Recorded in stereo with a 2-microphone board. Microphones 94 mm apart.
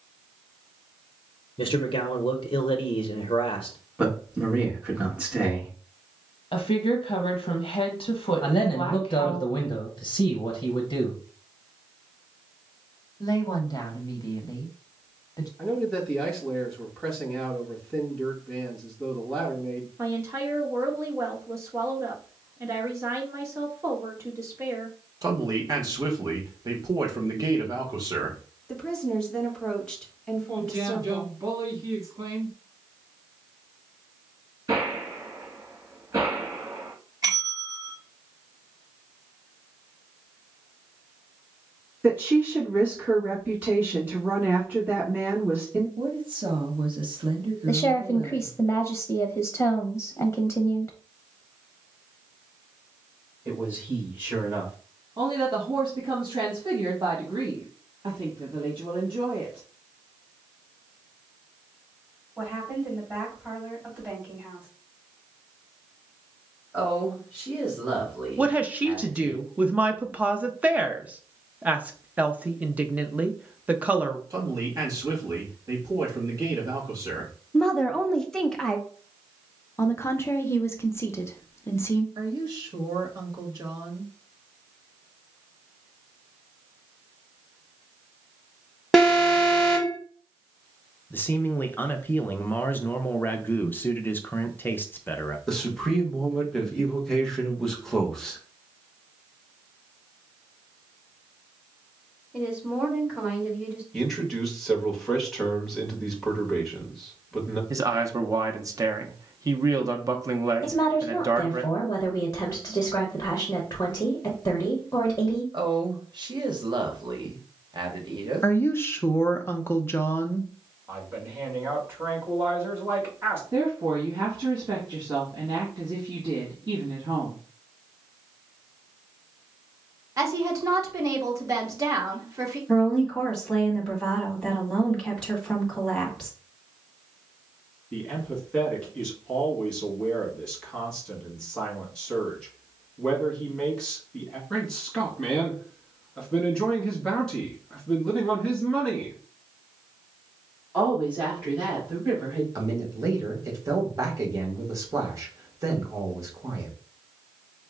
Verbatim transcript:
Mister McGowan looked ill at ease and harassed. But Maria could not stay. A figure covered from head to foot. Olenin looked out of the window to see what he would do. Lay one down immediately. I noted that the ice layers were pressing out over thin dirt bands as though the latter made... My entire worldly wealth was swallowed up, and I resigned myself over to despair. Suddenly and swiftly, they poured from the gate of Alcocer. The prisoners then approached and formed a circle. Damn, don't bully, he exclaimed. That she should risk her reputation to run after that man was in... What it saw was a slender girl. The sheriff increased the majesty of his tones and continued. It was he, sure enough. Only that the horse becomes transfigured by degree. I think the village will enjoy it. What happened in the back parlor of the banking house? Oh, she is lovely. What has she to do with my papa's affairs? Asked Elsie indignantly, the color... Suddenly and swiftly, they poured from the gate of Alcocer. Mother, only think I... On the contrary, he was conceited, and seemed... Are you sure, Uncle John? The seemingly unappealing Mars Normal ragu suited his current tastes better. The supreme moment of evocation was close. It is more than kind of you to... He introduced several fresh terms into these perturbations, but no... His eyes were wide and staring. He reeled on buckling legs. It matters not, therefore, whether we attempt to describe the passion at twenty, at thirty, or at eighty. Oh, she is lovely, added Edith. Are you sure, Uncle John? I've been handing out tranquilizers like ass. Therefore, you have to respect yourself and act as if you did, even at home. As he had not been able to bend down, for fe- Her only course lay in the bravado that alone kept her from collapse. The empathetic is always aware of this constant and silent surge, whether he makes the effort. Great Scott, man! I've been enjoying his bounty. I've been living on his money. Always after that, the river had... A minute later, it fell back again with a splash. Then all was quiet.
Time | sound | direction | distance
1.6 | a man speaking | 80° left | 0.6 m
4.0 | a man speaking | 15° right (ahead or behind) | 1.5 m
6.5 | a woman speaking | 75° left (ahead or behind) | 0.9 m
8.4 | a man speaking | 55° left (ahead or behind) | 1.0 m
13.2 | a woman speaking | 45° left (ahead or behind) | 0.9 m
15.6 | a man speaking | centre (ahead or behind) | 1.9 m
20.0 | a woman speaking | 30° right (ahead or behind) | 1.2 m
25.2 | a man speaking | 40° right (ahead or behind) | 1.1 m
28.7 | a woman speaking | 10° left (ahead or behind) | 1.4 m
30.5 | a man speaking | 35° right (ahead or behind) | 2.5 m
34.7 | a gunshot | 40° right (ahead or behind) | 2.5 m
37.2 | a bell | 45° right (ahead or behind) | 0.7 m
42.0 | a woman speaking | 20° right (ahead or behind) | 1.3 m
46.0 | a woman speaking | 60° right (ahead or behind) | 1.1 m
47.7 | a woman speaking | 30° left (ahead or behind) | 0.5 m
53.5 | a man speaking | 20° right (ahead or behind) | 3 m
55.2 | a woman speaking | 45° right (ahead or behind) | 1.5 m
58.0 | a woman speaking | 45° right (ahead or behind) | 1.5 m
62.4 | a woman speaking | 10° right (ahead or behind) | 2.5 m
66.7 | a woman speaking | 5° right (ahead or behind) | 2.5 m
68.4 | a woman speaking | 15° right (ahead or behind) | 0.6 m
74.3 | a man speaking | 35° right (ahead or behind) | 2 m
77.5 | a woman speaking | 5° left (ahead or behind) | 0.7 m
79.8 | a woman speaking | 30° left (ahead or behind) | 0.6 m
82.2 | a woman speaking | 40° right (ahead or behind) | 1.5 m
88.9 | an alarm | centre (ahead or behind) | 1.1 m
91.1 | a man speaking | 20° left (ahead or behind) | 0.5 m
95.5 | a man speaking | 5° left (ahead or behind) | 1.1 m
102.3 | a woman speaking | 10° right (ahead or behind) | 1.8 m
103.9 | a man speaking | 5° left (ahead or behind) | 1.3 m
107.7 | a man speaking | 35° right (ahead or behind) | 0.7 m
110.6 | a woman speaking | 30° left (ahead or behind) | 0.9 m
115.5 | a woman speaking | 50° right (ahead or behind) | 1.1 m
118.4 | a woman speaking | 25° left (ahead or behind) | 0.6 m
120.9 | a man speaking | 25° right (ahead or behind) | 2 m
123.5 | a woman speaking | 40° right (ahead or behind) | 1.9 m
130.2 | a woman speaking | 35° right (ahead or behind) | 1.1 m
132.7 | a woman speaking | 5° left (ahead or behind) | 1.7 m
137.9 | a man speaking | 10° left (ahead or behind) | 1.7 m
144.5 | a man speaking | 10° left (ahead or behind) | 1.8 m
150.7 | a woman speaking | 15° right (ahead or behind) | 2.5 m
152.6 | a man speaking | 35° right (ahead or behind) | 1.2 m